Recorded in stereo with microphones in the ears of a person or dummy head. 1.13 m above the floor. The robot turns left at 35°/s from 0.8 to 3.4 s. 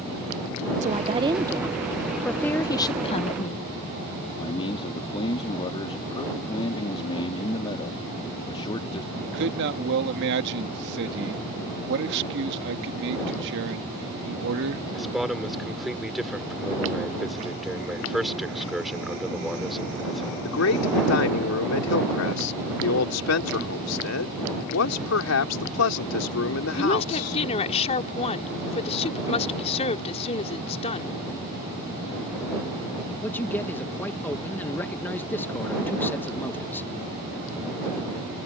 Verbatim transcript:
So I got indoor, for fear he should come at me. By means of the flames and rudders, a perfect landing was made in the meadow. A short distance. Could not well imagine, said he, what excuse I could make to Charon in order... This bottom was completely different from the one I had visited during my first excursion under the waters of the Hudson. The great dining room at Hillcrest, the old Spencer homestead, was perhaps the pleasantest room in the you house. You must have dinner at sharp one, for the soup must be served as soon as it's done. What you get is a quite open and recognized discord of two sets of motives.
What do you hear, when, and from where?
0.8 s a woman speaking: 135° right; by 3.6 s 135° left
4.4 s a man speaking: 30° left (ahead or behind)
9.2 s a man speaking: 65° right (ahead or behind)
14.9 s a man speaking: 5° right (ahead or behind)
20.4 s a man speaking: 80° left
26.8 s a woman speaking: 35° left (ahead or behind)
33.2 s a man speaking: 10° left (ahead or behind)